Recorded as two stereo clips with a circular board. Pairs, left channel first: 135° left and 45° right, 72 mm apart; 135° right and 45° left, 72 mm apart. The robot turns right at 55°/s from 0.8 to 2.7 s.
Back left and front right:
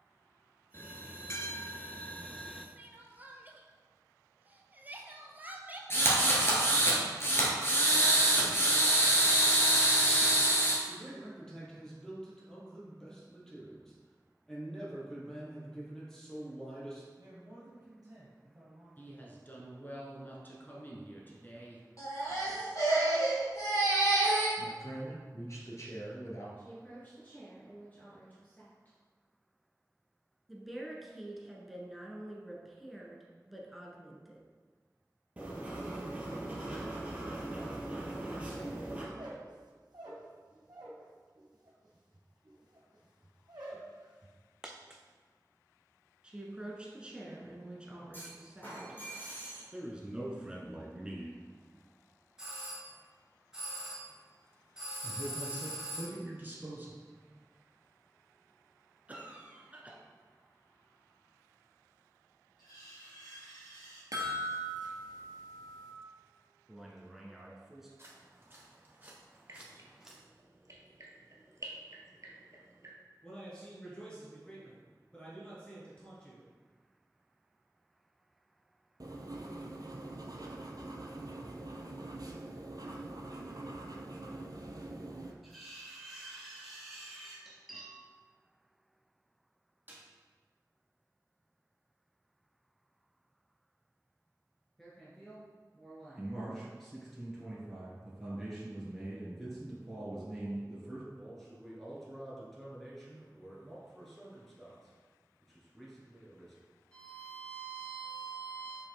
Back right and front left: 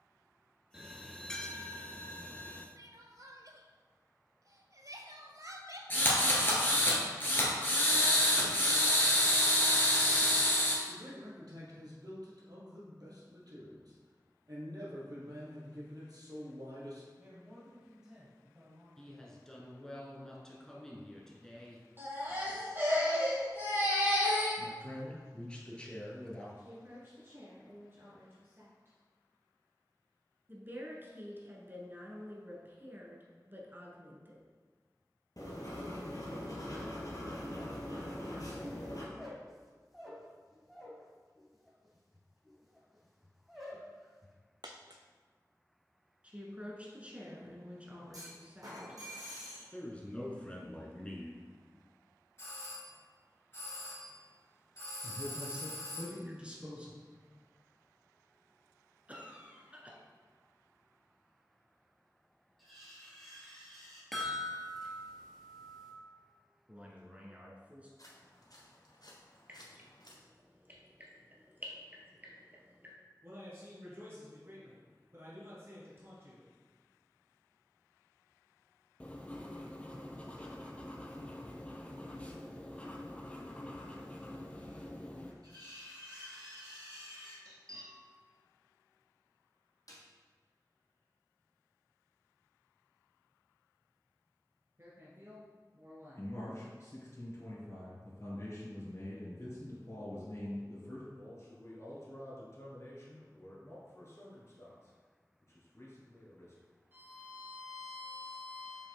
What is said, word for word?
The great architect has built it of the best materials, and never could man have given it so wide a... We are more than content with our long... He has done well not to come in here today. Matron reached the chair without... She approached the chair in which Aldrich was sat. The barricade had been not only repaired, but augmented. She approached the chair in which Aldrich was sat. There is no friend like me. I hold myself fully at your disposal. Line of the ring yard, please. What I have seen rejoices me greatly, but I do not say it to taunt you. In March sixteen twenty-five, the foundation was made and Vincent de Paul was named the first. Nor should we alter our determination were it not for a circumstance which has recently arisen.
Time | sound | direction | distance
0.7 | a bell | 120° left | 0.6 m
2.8 | crying | 15° left | 0.7 m
5.9 | a drill | 175° left | 1.9 m
10.8 | a man speaking | 55° left | 2.5 m
17.2 | a man speaking | 30° right | 2.5 m
19.0 | a woman speaking | 150° left | 1.3 m
22.0 | a baby crying | 105° left | 2.5 m
24.6 | a man speaking | 155° left | 1.8 m
26.6 | a woman speaking | 80° left | 2 m
30.5 | a woman speaking | 40° left | 1.2 m
35.4 | writing | 115° right | 1.7 m
39.1 | a squeak | 45° right | 2 m
44.6 | a dropped coin | 35° left | 0.9 m
46.2 | a woman speaking | 5° left | 1.2 m
48.1 | a clunk | 75° left | 2.5 m
49.7 | a man speaking | 100° right | 1.2 m
52.4 | a doorbell | 120° right | 2.5 m
55.0 | a man speaking | 15° right | 1.6 m
59.1 | a cough | straight ahead | 1.2 m
62.6 | cutlery clinking | 135° left | 2.5 m
64.1 | a chime | 45° right | 1.7 m
66.7 | a man speaking | 30° left | 1.2 m
68.0 | footsteps | 100° right | 2 m
69.5 | dripping | 15° right | 1.3 m
73.2 | a man speaking | 70° left | 1.8 m
79.0 | writing | 65° right | 0.8 m
85.4 | cutlery clinking | 45° left | 2 m
87.5 | cutlery clinking | 40° left | 1.4 m
89.9 | a snare drum | 105° right | 1.9 m
94.8 | a man speaking | 55° left | 1.4 m
96.2 | a man speaking | 140° right | 2 m
101.1 | a man speaking | 140° right | 1.8 m
106.9 | a violin | 70° left | 1.9 m